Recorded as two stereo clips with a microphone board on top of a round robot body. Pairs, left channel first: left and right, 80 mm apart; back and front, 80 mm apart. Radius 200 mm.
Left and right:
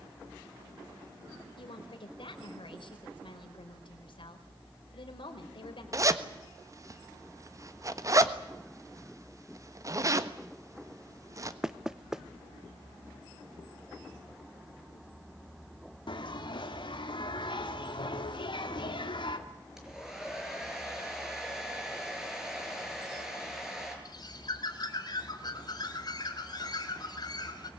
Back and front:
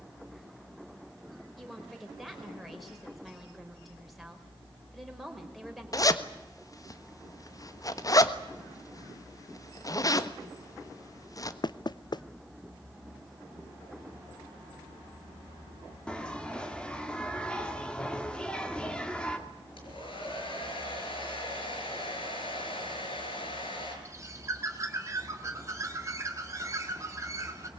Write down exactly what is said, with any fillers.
You won't forget that in a hurry, she said, smiling grimly to herself. But in a moment, they were back.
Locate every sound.
1.6 s a woman speaking: 90° left, 4.5 m
5.9 s a zipper: 135° right, 1.5 m
11.6 s knocking: 175° right, 0.8 m
16.1 s a bell: 100° left, 2.5 m
19.8 s a hair dryer: 175° right, 6 m
24.1 s a bird: 55° left, 3 m